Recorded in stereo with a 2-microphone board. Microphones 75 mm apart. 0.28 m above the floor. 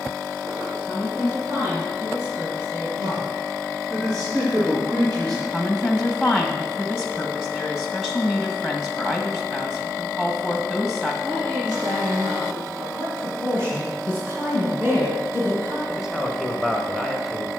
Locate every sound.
0.9 s a woman speaking: 35° right (ahead or behind), 3.5 m
3.0 s a man speaking: 60° right (ahead or behind), 4.5 m
5.5 s a woman speaking: 10° right (ahead or behind), 1.6 m
11.2 s a woman speaking: 65° right (ahead or behind), 3.5 m
13.0 s a man speaking: 35° right (ahead or behind), 2 m
15.9 s a man speaking: centre (ahead or behind), 1.0 m